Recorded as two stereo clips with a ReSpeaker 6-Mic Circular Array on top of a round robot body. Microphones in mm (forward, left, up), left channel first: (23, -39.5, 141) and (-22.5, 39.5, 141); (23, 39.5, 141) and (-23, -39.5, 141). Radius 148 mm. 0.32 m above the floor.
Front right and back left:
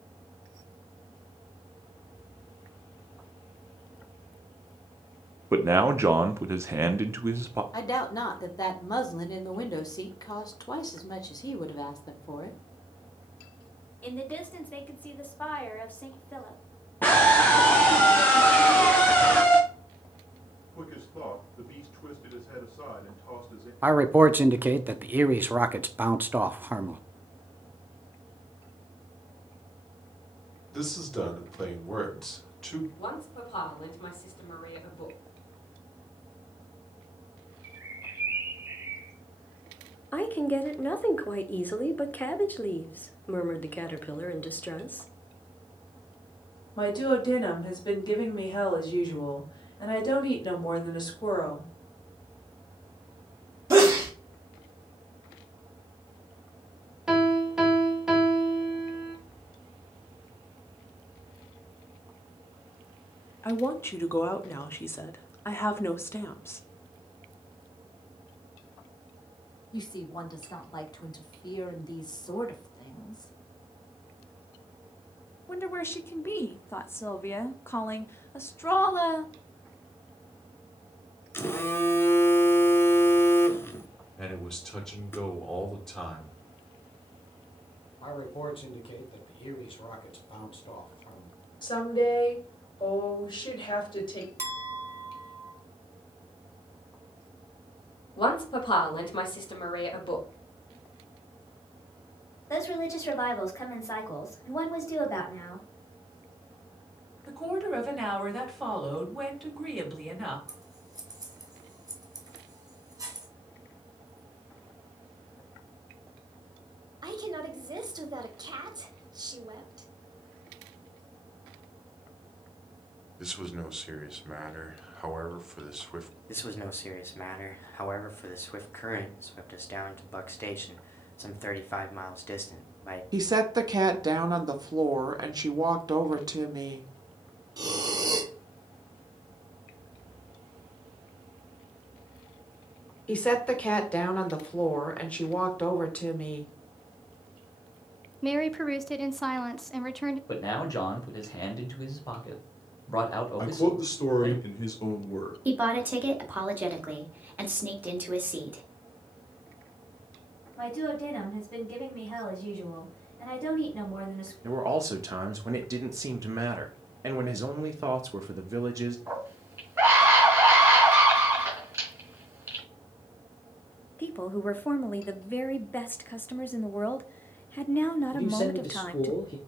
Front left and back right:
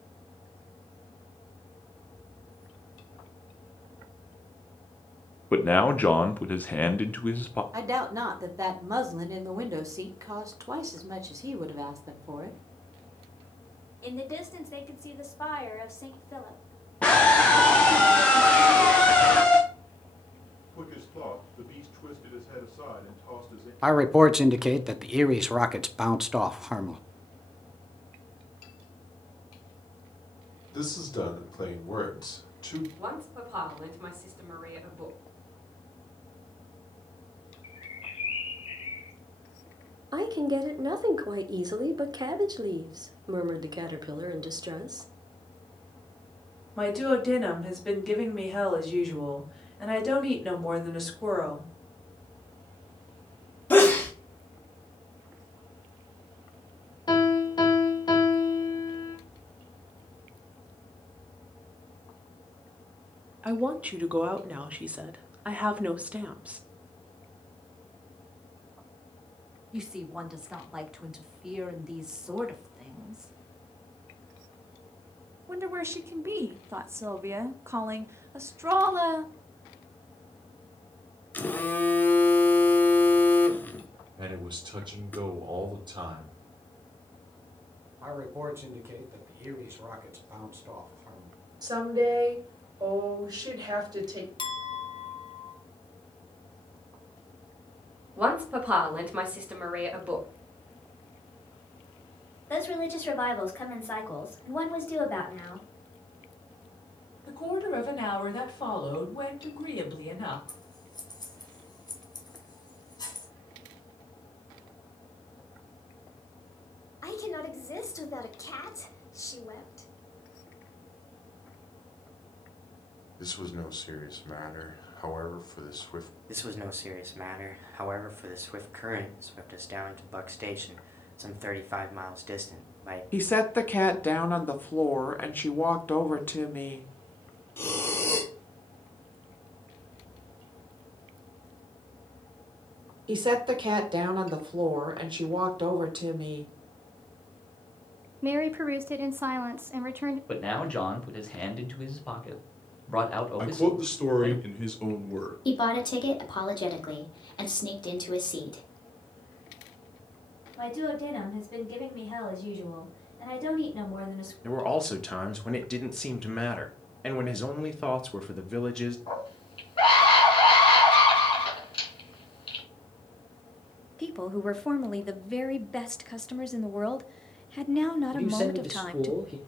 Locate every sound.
5.5 s a man speaking: 115° left, 0.9 m
7.7 s a woman speaking: 85° right, 1.7 m
14.0 s a woman speaking: 10° left, 2.0 m
17.0 s a scream: 5° right, 1.7 m
20.8 s a man speaking: 10° left, 4.5 m
23.8 s a man speaking: 160° left, 0.9 m
30.7 s a man speaking: 25° left, 3 m
33.0 s a woman speaking: 55° right, 2.5 m
37.6 s a bird: 55° left, 0.9 m
40.1 s a woman speaking: 125° right, 1.2 m
46.8 s a woman speaking: 25° right, 3 m
53.7 s a sneeze: 115° left, 1.4 m
57.1 s a piano: 35° left, 2 m
63.4 s a woman speaking: 65° right, 1.2 m
69.7 s a woman speaking: 40° right, 1.8 m
75.5 s a woman speaking: 95° right, 1.0 m
81.3 s a phone buzzing: 5° right, 1.0 m
84.2 s a man speaking: 145° right, 1.7 m
88.0 s a man speaking: 60° right, 2.5 m
91.6 s a woman speaking: 85° right, 3 m
94.4 s a clink: 60° left, 1.7 m
98.2 s a woman speaking: 50° right, 2.5 m
102.5 s a woman speaking: 5° right, 2.5 m
107.3 s a woman speaking: 30° left, 3.5 m
110.5 s scissors: 80° left, 2 m
117.0 s a woman speaking: 100° left, 1.7 m
123.2 s a man speaking: 35° left, 1.4 m
126.3 s a man speaking: 95° right, 1.6 m
133.1 s a woman speaking: 120° left, 1.1 m
137.6 s breathing: 115° left, 1.3 m
143.1 s a woman speaking: 135° right, 1.7 m
148.2 s a woman speaking: 145° right, 1.0 m
150.3 s a man speaking: 15° right, 2.0 m
153.4 s a man speaking: 20° right, 1.9 m
155.4 s a woman speaking: 55° left, 2.0 m
160.6 s a woman speaking: 10° left, 4.5 m
164.4 s a man speaking: 140° left, 1.1 m
169.1 s a scream: 55° left, 3.5 m
174.0 s a woman speaking: 20° right, 1.0 m
178.1 s a man speaking: 35° right, 1.3 m